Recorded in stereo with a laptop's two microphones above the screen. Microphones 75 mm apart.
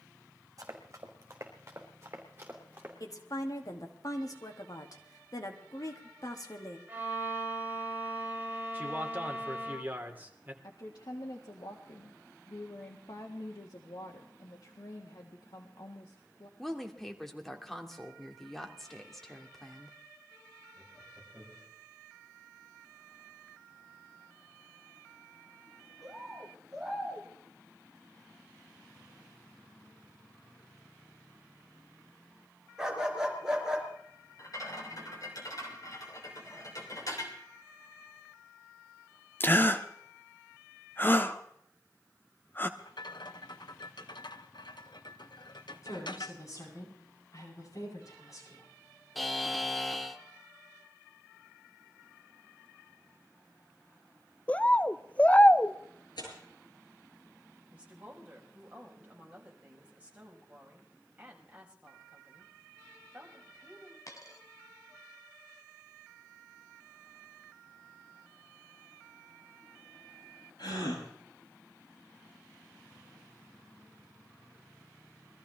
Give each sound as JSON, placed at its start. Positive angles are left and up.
{"t": 0.6, "sound": "running footsteps", "side_deg": -50, "distance_m": 3.0}
{"t": 3.0, "sound": "a woman speaking", "side_deg": 55, "distance_m": 2.0}
{"t": 6.9, "sound": "a violin", "side_deg": -20, "distance_m": 9.0}
{"t": 8.7, "sound": "a man speaking", "side_deg": -25, "distance_m": 2.5}
{"t": 10.6, "sound": "a woman speaking", "side_deg": 75, "distance_m": 1.6}
{"t": 16.6, "sound": "a woman speaking", "side_deg": 5, "distance_m": 2.5}
{"t": 20.8, "sound": "laughter", "side_deg": -10, "distance_m": 7.0}
{"t": 26.0, "sound": "a bird", "side_deg": -5, "distance_m": 4.0}
{"t": 32.8, "sound": "a dog barking", "side_deg": -10, "distance_m": 3.5}
{"t": 34.4, "sound": "a rattle", "side_deg": 50, "distance_m": 3.5}
{"t": 39.4, "sound": "a gasp", "side_deg": 30, "distance_m": 1.0}
{"t": 42.8, "sound": "a rattle", "side_deg": 80, "distance_m": 0.8}
{"t": 45.8, "sound": "a woman speaking", "side_deg": 50, "distance_m": 9.5}
{"t": 49.1, "sound": "a buzzer", "side_deg": 0, "distance_m": 0.7}
{"t": 54.5, "sound": "a bird", "side_deg": 20, "distance_m": 0.6}
{"t": 56.2, "sound": "tearing paper", "side_deg": 85, "distance_m": 8.5}
{"t": 57.7, "sound": "a woman speaking", "side_deg": -20, "distance_m": 5.0}
{"t": 64.1, "sound": "a dropped coin", "side_deg": 50, "distance_m": 2.0}
{"t": 70.6, "sound": "a gasp", "side_deg": 70, "distance_m": 5.0}